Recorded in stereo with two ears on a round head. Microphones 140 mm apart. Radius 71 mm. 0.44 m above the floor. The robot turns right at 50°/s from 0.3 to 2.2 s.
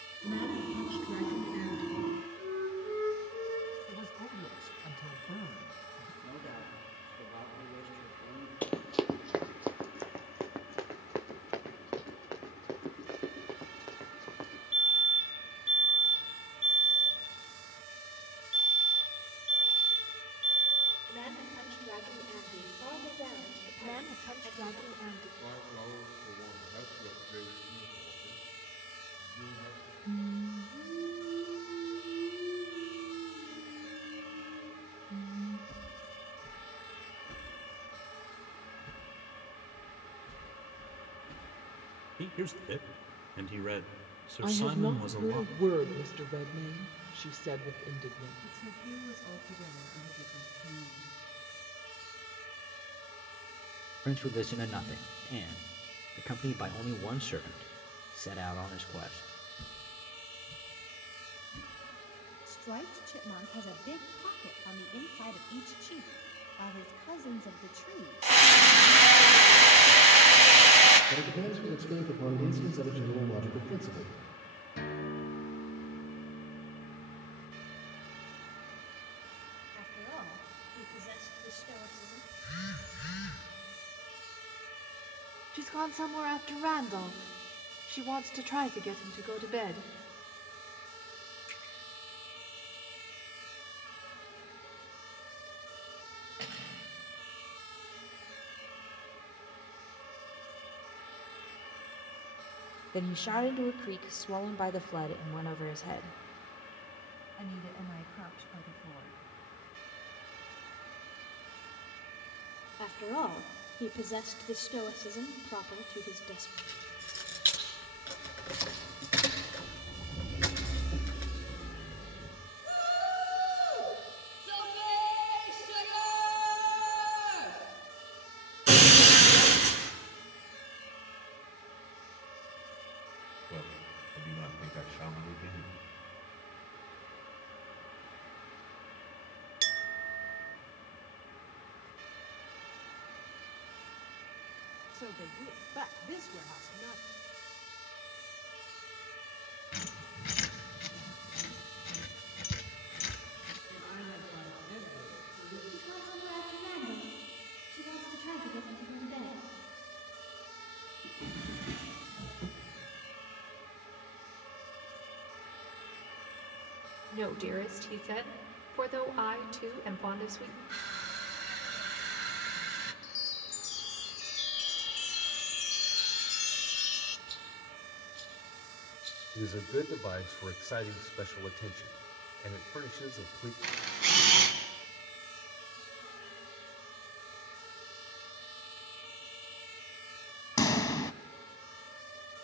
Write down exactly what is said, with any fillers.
Man-Punch Dragon Air Duel. It was odorless until burned. No doubt. The wildly moisture burned. Man who punched Dragon Andy farther down. Man who punched Dragon Andy. Five dollars for one. That's what Dave Smith offers. You have to. Here's the bit. And he read, Sir I Simon have not was a heard a word, Mister Redmayne, she said with indignation. But Sir Hugh was altogether of a different opinion. Prince would listen to nothing, and, accompanied by only one servant, set out on his quest. Striped Chipmunk has a big pocket on the inside of each cheek, while his cousins of the tree... But it depends with its faith upon instance of a general logical principle. After all, he possessed the stoicism. She's gone somewhere after Randolph. She wants to try to get him to go to bed. Then he shot into a creek swollen by the flood and went over his head. Anita and I crouched by the ford. After all, he possessed the stoicism proper to his despot. Well, I do not think I shall meet again. So they do. But this warehouse cannot. And I had thought of Edward. She's gone somewhere after Randall. She wants to try to get him to go to bed. No, dearest, he said, for though I, too, am fond of sweet... It is a good device for exciting special attention, and it furnishes a ple...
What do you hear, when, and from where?
0.2 s a woman speaking: 160° right, 7 m; by 1.9 s 80° right, 7 m
1.9 s a flute: 85° right, 6 m; by 3.8 s 80° right, 6 m
3.9 s a man speaking: 30° left (ahead or behind), 3 m
6.2 s a man speaking: 60° right (ahead or behind), 8.5 m
8.6 s running footsteps: 10° left (ahead or behind), 0.5 m; by 14.5 s 20° right (ahead or behind), 4 m
14.7 s a fire alarm: 5° right (ahead or behind), 4.5 m
21.1 s a woman speaking: 10° right (ahead or behind), 7 m
23.8 s a woman speaking: 20° right (ahead or behind), 1.1 m
25.4 s a man speaking: 80° right, 7.5 m
30.1 s singing: 55° right (ahead or behind), 6 m
35.7 s a whoosh: 45° right (ahead or behind), 7 m
42.2 s a man speaking: 45° right (ahead or behind), 1.0 m
44.4 s a woman speaking: 35° right (ahead or behind), 1.2 m
48.4 s a woman speaking: 70° right (ahead or behind), 4.5 m
54.0 s a man speaking: 5° left (ahead or behind), 0.8 m
59.6 s a whoosh: 50° right (ahead or behind), 4 m
62.5 s a woman speaking: 40° left (ahead or behind), 1.9 m
68.2 s a scream: 45° right (ahead or behind), 3 m
71.1 s a man speaking: 15° right (ahead or behind), 8.5 m
74.8 s a guitar: 60° left (ahead or behind), 2.5 m
79.7 s a woman speaking: 45° right (ahead or behind), 2.5 m
82.3 s a phone buzzing: 85° left, 2.5 m
85.5 s a woman speaking: 10° right (ahead or behind), 1.1 m
91.5 s a finger snap: 15° right (ahead or behind), 5.5 m
96.4 s cutlery clinking: 85° right, 6 m
102.9 s a woman speaking: 25° left (ahead or behind), 0.9 m
107.4 s a woman speaking: 10° left (ahead or behind), 2.5 m
112.8 s a woman speaking: 30° left (ahead or behind), 1.0 m
116.6 s keys jangling: 15° right (ahead or behind), 4 m
122.6 s a shout: 70° right (ahead or behind), 4.5 m
128.7 s breaking glass: 45° right (ahead or behind), 3 m
133.5 s a man speaking: 10° right (ahead or behind), 6.5 m
139.6 s a clink: 60° right (ahead or behind), 0.5 m
144.9 s a woman speaking: 20° right (ahead or behind), 1.4 m
149.7 s a squeak: 60° left (ahead or behind), 0.9 m
153.7 s a woman speaking: 65° right (ahead or behind), 5 m
155.7 s a woman speaking: 80° right, 8.5 m
161.0 s a drawer: 80° right, 3 m
167.1 s a woman speaking: 45° right (ahead or behind), 1.8 m
170.7 s crushing: 70° right (ahead or behind), 1.7 m
173.0 s a chime: 40° left (ahead or behind), 0.7 m
177.3 s a rattle: 75° right (ahead or behind), 5.5 m
179.3 s a man speaking: 20° left (ahead or behind), 1.1 m
183.6 s a camera shutter: 75° right (ahead or behind), 2 m
190.6 s a pop: 20° left (ahead or behind), 0.5 m